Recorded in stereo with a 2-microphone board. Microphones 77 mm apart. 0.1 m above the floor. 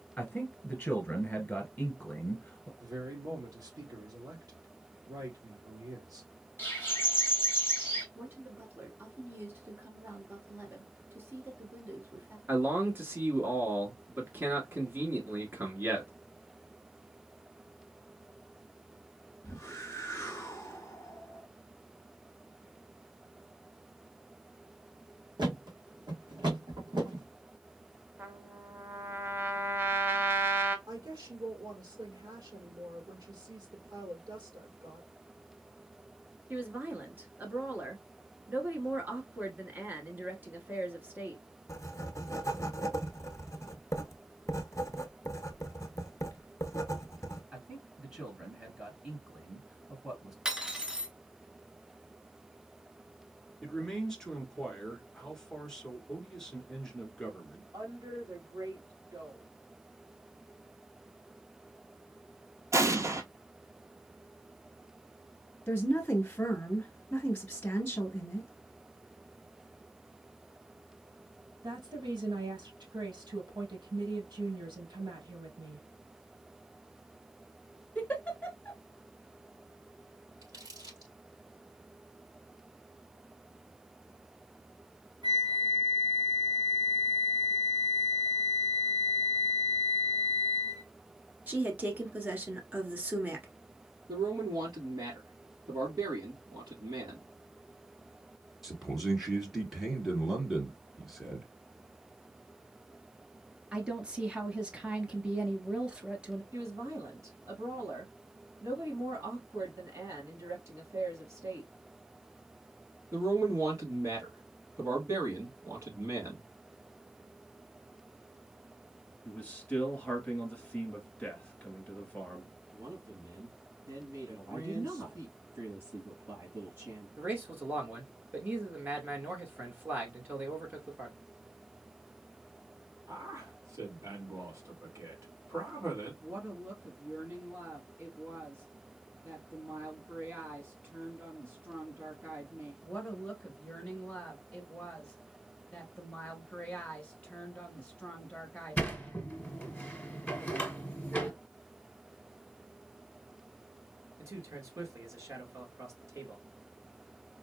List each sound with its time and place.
0.2 s a man speaking: 15° left (ahead or behind), 1.5 m
2.8 s a man speaking: 50° right (ahead or behind), 3 m
6.6 s a bird: 30° left (ahead or behind), 1.1 m
8.2 s a woman speaking: 25° right (ahead or behind), 1.4 m
12.5 s a man speaking: 25° right (ahead or behind), 1.2 m
19.4 s a whoosh: 30° left (ahead or behind), 1.2 m
25.4 s a thud: 70° right (ahead or behind), 1.5 m
28.2 s a trumpet: 30° right (ahead or behind), 0.6 m
30.9 s a woman speaking: 60° right (ahead or behind), 3.5 m
36.5 s a woman speaking: 25° right (ahead or behind), 1.1 m
41.7 s writing: 40° left (ahead or behind), 0.6 m
47.5 s a man speaking: 10° right (ahead or behind), 1.9 m
50.5 s cutlery clinking: 10° right (ahead or behind), 0.8 m
53.6 s a man speaking: 5° left (ahead or behind), 1.3 m
57.7 s a woman speaking: 50° right (ahead or behind), 3.5 m
62.7 s an explosion: 40° right (ahead or behind), 0.6 m
65.7 s a woman speaking: 20° left (ahead or behind), 1.2 m
71.6 s a woman speaking: 65° right (ahead or behind), 2.5 m
78.0 s a giggle: 15° left (ahead or behind), 1.3 m
80.4 s crumpling: 60° right (ahead or behind), 3.5 m
85.2 s a flute: 75° right (ahead or behind), 1.4 m
91.5 s a woman speaking: 20° right (ahead or behind), 1.1 m
94.1 s a man speaking: 65° right (ahead or behind), 3.5 m
98.6 s a man speaking: 5° right (ahead or behind), 2 m
103.7 s a woman speaking: 15° right (ahead or behind), 1.3 m
106.5 s a woman speaking: 40° right (ahead or behind), 2.5 m
113.1 s a man speaking: 40° right (ahead or behind), 3 m
119.2 s a man speaking: 20° left (ahead or behind), 1.5 m
122.7 s a man speaking: 50° right (ahead or behind), 3.5 m
124.3 s a woman speaking: 30° right (ahead or behind), 2.5 m
127.2 s a man speaking: 25° right (ahead or behind), 1.6 m
133.1 s a man speaking: 40° right (ahead or behind), 2.5 m
136.2 s a woman speaking: 30° right (ahead or behind), 2.5 m
142.8 s a woman speaking: 15° left (ahead or behind), 1.1 m
148.8 s a sliding door: 15° left (ahead or behind), 1.3 m
154.2 s a man speaking: 40° right (ahead or behind), 1.8 m